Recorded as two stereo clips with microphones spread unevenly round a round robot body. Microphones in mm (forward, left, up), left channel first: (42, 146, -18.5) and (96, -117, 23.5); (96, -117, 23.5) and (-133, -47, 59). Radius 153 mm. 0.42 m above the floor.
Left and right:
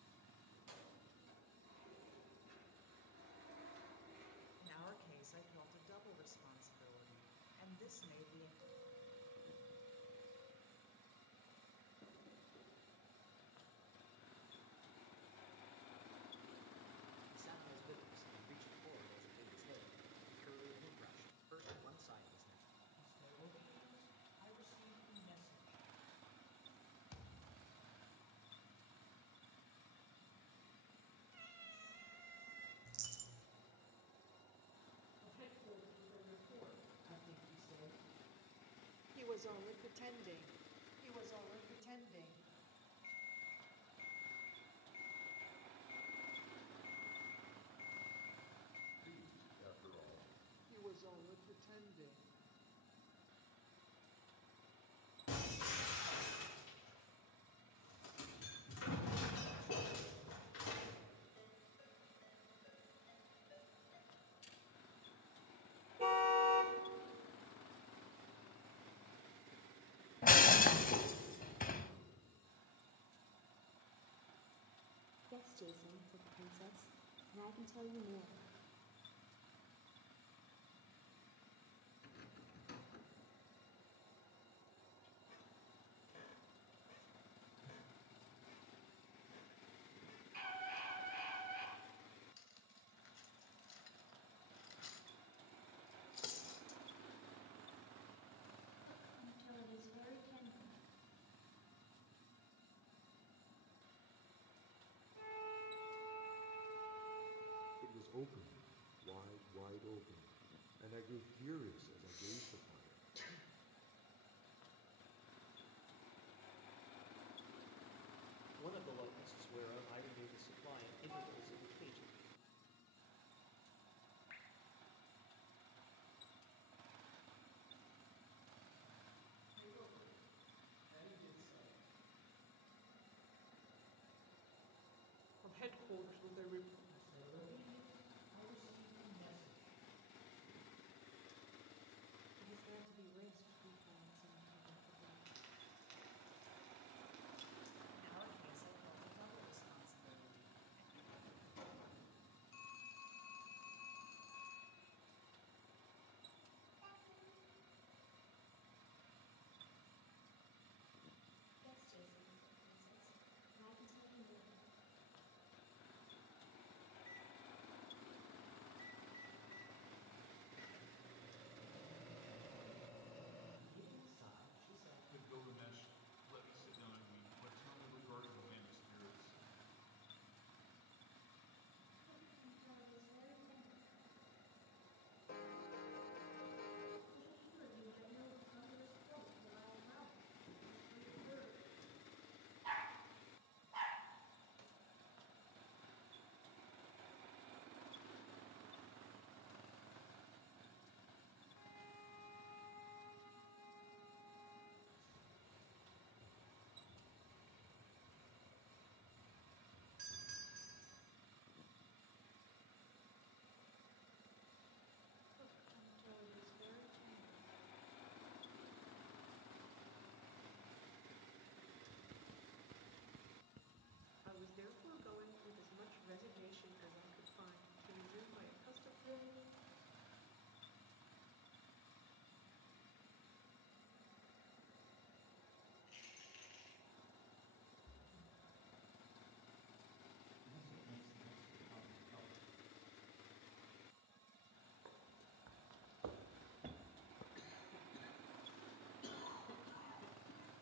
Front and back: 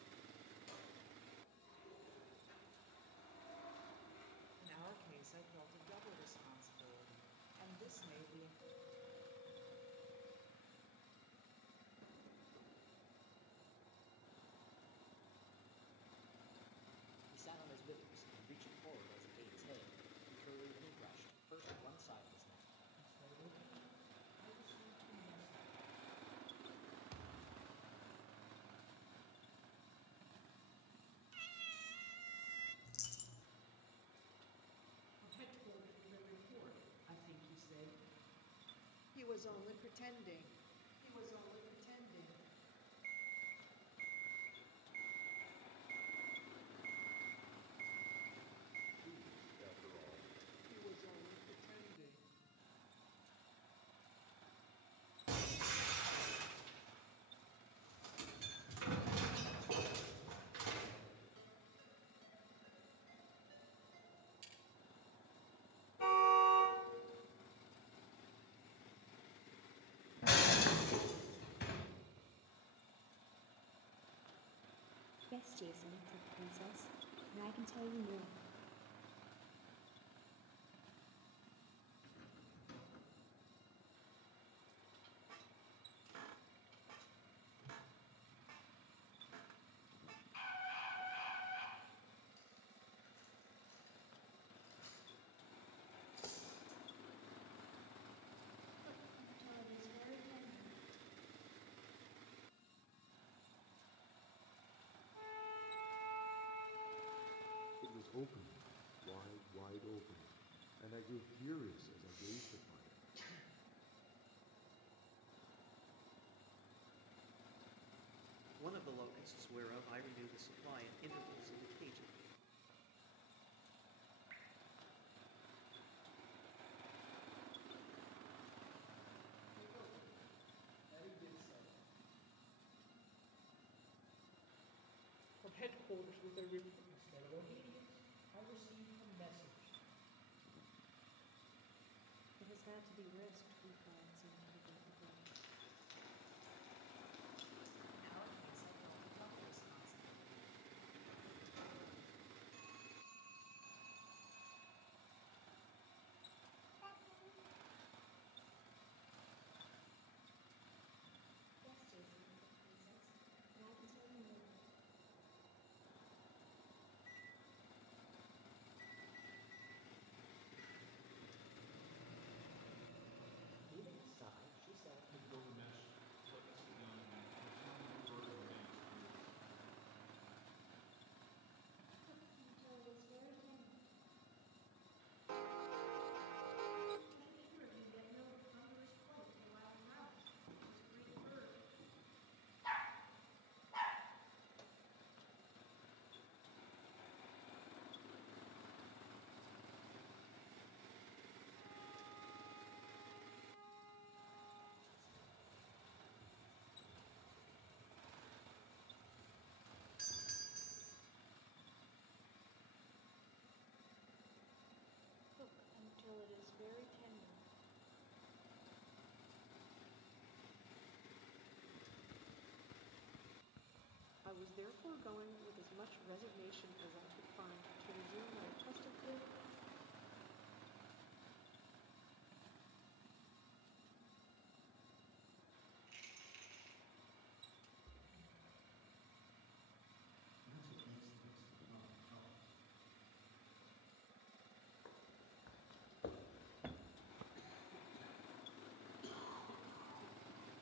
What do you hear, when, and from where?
0.5 s keys jangling: 75° right, 7 m; by 4.5 s 20° right, 5.5 m
4.6 s a woman speaking: 105° left, 1.1 m
8.6 s a phone ringing: straight ahead, 3 m
12.0 s knocking: straight behind, 6.5 m
17.3 s a man speaking: 45° right, 1.2 m
21.6 s a microwave: 35° right, 1.4 m
23.0 s a man speaking: 95° left, 3 m
27.1 s a thud: 145° left, 1.1 m
31.3 s a cat meowing: 165° right, 0.8 m
32.9 s a dropped coin: 50° right, 1.1 m
35.2 s a woman speaking: 160° right, 4.5 m
39.1 s a woman speaking: 10° right, 0.9 m
41.0 s a woman speaking: 15° left, 3 m
43.0 s an alarm clock: 145° left, 2.5 m
49.0 s a man speaking: 80° left, 1.7 m
50.7 s a woman speaking: straight ahead, 1.0 m
55.3 s breaking glass: 150° left, 7.5 m
61.4 s a ringtone: 160° left, 4.5 m
64.4 s a crack: 175° left, 8.5 m
66.0 s a car horn: 10° right, 3.5 m
70.2 s breaking glass: 40° left, 1.0 m
75.3 s a woman speaking: 155° right, 0.7 m
82.0 s a rattle: 45° left, 1.2 m
85.0 s a squeak: 160° left, 0.7 m
90.3 s a scream: 25° right, 6 m
92.4 s cutlery clinking: 60° left, 1.1 m
98.8 s a woman speaking: 140° left, 2.5 m
105.1 s a flute: 150° left, 7 m
107.8 s a man speaking: 15° right, 0.8 m
112.1 s breathing: 50° left, 3.5 m
118.6 s a man speaking: 135° left, 1.0 m
121.1 s a child speaking: 175° right, 8.5 m
124.3 s dripping: 110° left, 1.8 m
129.6 s a woman speaking: 90° right, 7 m
135.4 s a woman speaking: 55° right, 1.6 m
136.9 s a man speaking: 135° right, 2 m
142.4 s a woman speaking: 145° right, 1.1 m
145.2 s frying: 55° right, 4.5 m
147.9 s a woman speaking: 40° right, 2.5 m
150.9 s a rattle: 170° left, 8 m
152.5 s a phone ringing: 100° left, 2 m
156.8 s a child speaking: 100° right, 2.5 m
161.6 s a woman speaking: 90° left, 2 m
166.9 s a microwave: 20° left, 7 m
173.7 s a man speaking: 125° right, 1.8 m
175.1 s a man speaking: 90° left, 3 m
182.0 s a woman speaking: 125° right, 7 m
185.3 s a piano: 155° left, 0.8 m
187.1 s a woman speaking: 145° left, 8.5 m
190.5 s footsteps: 175° left, 2.5 m; by 192.0 s 160° left, 4 m
192.6 s a dog barking: 95° right, 5.5 m
194.6 s a microwave: 85° right, 2 m
201.5 s a flute: 115° left, 2.5 m
204.8 s writing: 120° right, 6.5 m
210.0 s a doorbell: 145° right, 2.5 m
215.3 s a woman speaking: 130° right, 1.3 m
221.9 s writing: 15° right, 0.8 m
224.2 s a woman speaking: 125° right, 1.1 m
229.0 s a violin: 85° right, 9.5 m
235.9 s keys jangling: 150° left, 3.5 m
237.9 s a splash: 110° left, 1.1 m
240.4 s a man speaking: 160° right, 8 m
244.8 s footsteps: 50° right, 2 m; by 247.2 s 170° left, 0.8 m
247.3 s a cough: 40° left, 4 m